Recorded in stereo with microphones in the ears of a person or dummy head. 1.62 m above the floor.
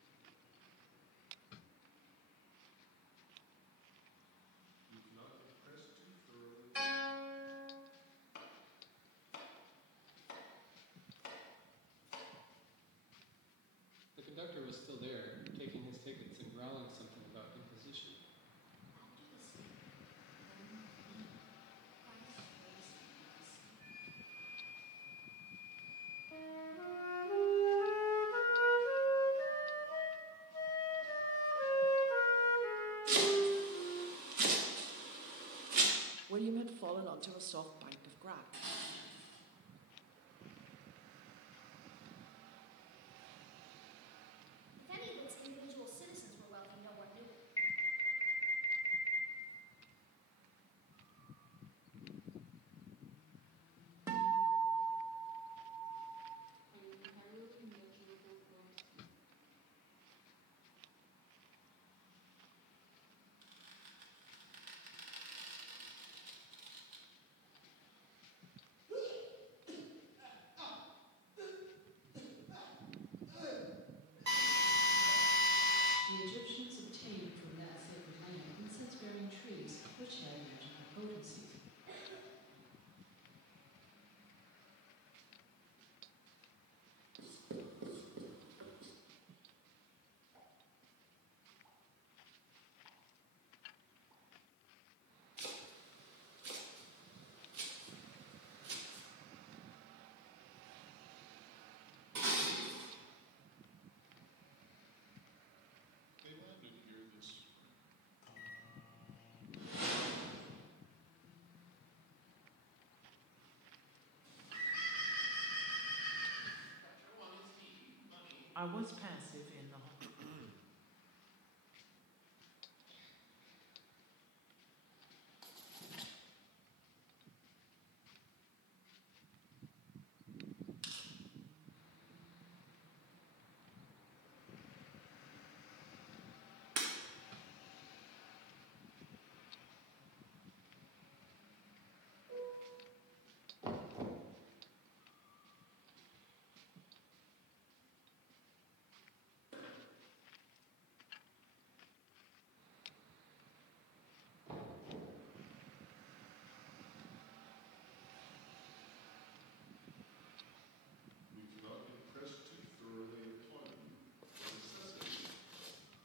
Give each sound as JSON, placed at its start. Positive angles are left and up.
{"t": 4.9, "sound": "a man speaking", "side_deg": -60, "distance_m": 2.0}
{"t": 6.8, "sound": "a guitar", "side_deg": -10, "distance_m": 3.5}
{"t": 8.3, "sound": "chopping", "side_deg": 45, "distance_m": 1.4}
{"t": 14.2, "sound": "a man speaking", "side_deg": -25, "distance_m": 0.7}
{"t": 18.9, "sound": "a woman speaking", "side_deg": -15, "distance_m": 2.0}
{"t": 23.8, "sound": "a flute", "side_deg": -40, "distance_m": 1.8}
{"t": 26.3, "sound": "a flute", "side_deg": 10, "distance_m": 1.0}
{"t": 33.1, "sound": "chopping", "side_deg": -50, "distance_m": 1.3}
{"t": 36.3, "sound": "a woman speaking", "side_deg": -50, "distance_m": 0.5}
{"t": 38.5, "sound": "dishes clattering", "side_deg": -55, "distance_m": 1.2}
{"t": 44.8, "sound": "a woman speaking", "side_deg": -65, "distance_m": 1.3}
{"t": 47.6, "sound": "an alarm", "side_deg": 10, "distance_m": 1.1}
{"t": 54.1, "sound": "a guitar", "side_deg": -15, "distance_m": 0.7}
{"t": 56.7, "sound": "a woman speaking", "side_deg": -20, "distance_m": 1.2}
{"t": 63.4, "sound": "a squeak", "side_deg": -45, "distance_m": 1.2}
{"t": 68.9, "sound": "a shout", "side_deg": -20, "distance_m": 2.5}
{"t": 74.3, "sound": "a drill", "side_deg": -65, "distance_m": 2.5}
{"t": 76.1, "sound": "a woman speaking", "side_deg": -60, "distance_m": 3.0}
{"t": 81.9, "sound": "a cough", "side_deg": -50, "distance_m": 0.8}
{"t": 87.2, "sound": "writing", "side_deg": -65, "distance_m": 1.3}
{"t": 90.3, "sound": "a pop", "side_deg": -20, "distance_m": 3.0}
{"t": 95.4, "sound": "chopping", "side_deg": -65, "distance_m": 1.6}
{"t": 102.2, "sound": "dishes clattering", "side_deg": -65, "distance_m": 1.7}
{"t": 106.2, "sound": "a man speaking", "side_deg": -50, "distance_m": 1.3}
{"t": 108.2, "sound": "a microwave", "side_deg": 40, "distance_m": 0.6}
{"t": 109.5, "sound": "a whoosh", "side_deg": -65, "distance_m": 2.5}
{"t": 114.2, "sound": "a bird", "side_deg": -55, "distance_m": 3.5}
{"t": 116.8, "sound": "a man speaking", "side_deg": -80, "distance_m": 4.0}
{"t": 118.5, "sound": "a woman speaking", "side_deg": -10, "distance_m": 0.6}
{"t": 120.0, "sound": "throat clearing", "side_deg": -50, "distance_m": 0.5}
{"t": 122.7, "sound": "whispering", "side_deg": -55, "distance_m": 3.0}
{"t": 125.4, "sound": "writing", "side_deg": 0, "distance_m": 1.4}
{"t": 130.8, "sound": "tearing paper", "side_deg": -60, "distance_m": 1.0}
{"t": 136.8, "sound": "breaking glass", "side_deg": -55, "distance_m": 1.7}
{"t": 142.3, "sound": "a piano", "side_deg": -60, "distance_m": 3.0}
{"t": 143.6, "sound": "knocking", "side_deg": -20, "distance_m": 0.8}
{"t": 149.5, "sound": "a dropped coin", "side_deg": -60, "distance_m": 3.0}
{"t": 154.5, "sound": "knocking", "side_deg": -45, "distance_m": 3.5}
{"t": 161.3, "sound": "a man speaking", "side_deg": -60, "distance_m": 3.5}
{"t": 164.2, "sound": "scissors", "side_deg": -5, "distance_m": 0.9}